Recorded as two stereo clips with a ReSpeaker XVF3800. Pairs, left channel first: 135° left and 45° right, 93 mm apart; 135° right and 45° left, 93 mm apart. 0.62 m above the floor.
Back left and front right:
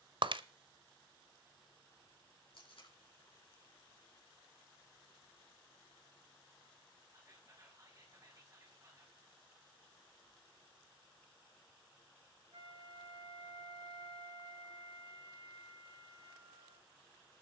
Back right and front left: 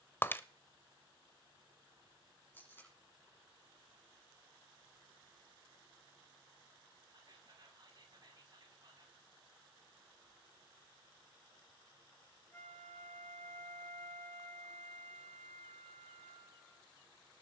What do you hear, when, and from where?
0.2 s breaking glass: 70° right, 0.6 m
2.5 s tape being pulled: 155° left, 5 m
7.1 s whispering: 5° left, 5.5 m
12.5 s a flute: 70° right, 3 m